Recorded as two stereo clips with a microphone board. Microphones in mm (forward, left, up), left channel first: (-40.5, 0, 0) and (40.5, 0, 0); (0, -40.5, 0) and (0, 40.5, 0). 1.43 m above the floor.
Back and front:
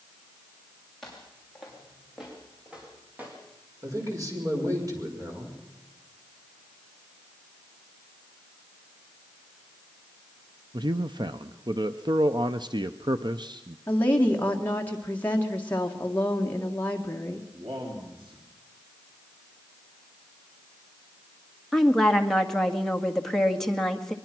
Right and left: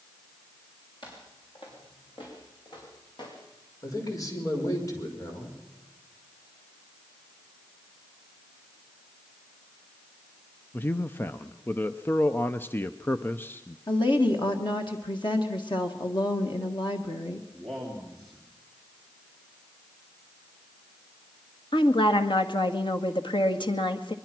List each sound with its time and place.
1.0 s footsteps: 95° right, 7 m; by 3.3 s 70° right, 5 m
3.8 s a man speaking: 45° right, 5.5 m
10.7 s a man speaking: 25° right, 0.6 m
13.9 s a woman speaking: 110° right, 1.7 m
17.5 s a man speaking: 5° right, 4 m
21.7 s a woman speaking: 95° right, 1.8 m